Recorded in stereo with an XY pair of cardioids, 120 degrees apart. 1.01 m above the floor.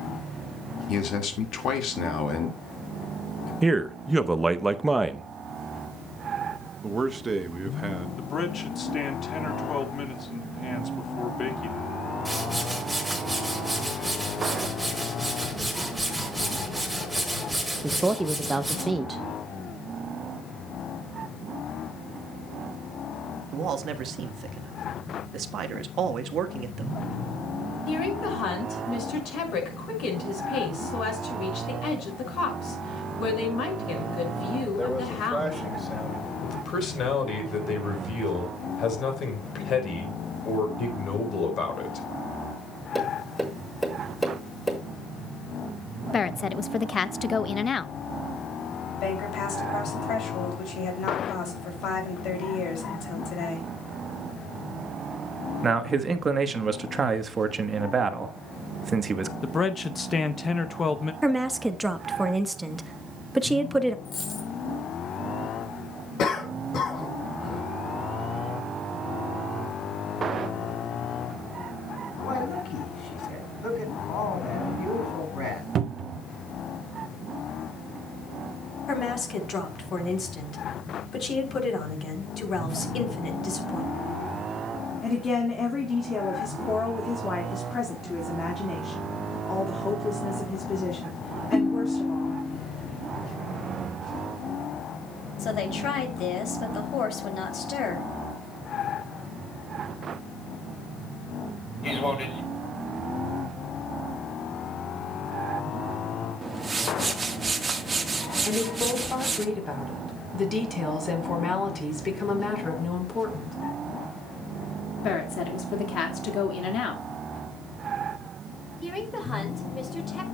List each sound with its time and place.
0.9 s a man speaking: 60° left, 1.9 m
3.6 s a man speaking: 20° right, 0.7 m
6.8 s a man speaking: 30° right, 0.9 m
8.2 s a man speaking: 40° left, 1.9 m
12.2 s a whoosh: 5° right, 3.5 m
17.8 s a woman speaking: 15° right, 0.6 m
23.5 s a man speaking: 65° right, 1.3 m
27.9 s a woman speaking: 70° left, 5.5 m
34.7 s a man speaking: 5° right, 4 m
36.4 s a man speaking: 50° left, 3.5 m
43.0 s tapping: straight ahead, 4 m
46.1 s a woman speaking: 35° left, 0.6 m
48.9 s a woman speaking: 70° left, 2.5 m
55.6 s a man speaking: 35° right, 1.2 m
59.4 s a man speaking: 25° left, 0.7 m
61.2 s a woman speaking: 15° right, 1.1 m
64.0 s a dropped coin: 40° left, 5 m
66.2 s a cough: 65° left, 4.5 m
72.2 s a man speaking: 60° left, 7 m
75.8 s a cupboard door: 55° right, 0.9 m
78.9 s a woman speaking: 45° left, 3.5 m
85.0 s a woman speaking: 30° left, 1.9 m
91.5 s a ringtone: 5° left, 0.6 m
95.4 s a woman speaking: 65° left, 2.5 m
101.8 s a man speaking: 30° left, 4 m
106.4 s a whoosh: 30° right, 1.4 m
108.5 s a woman speaking: 30° left, 4 m
115.0 s a woman speaking: 65° left, 2.0 m
118.8 s a woman speaking: 20° left, 3.5 m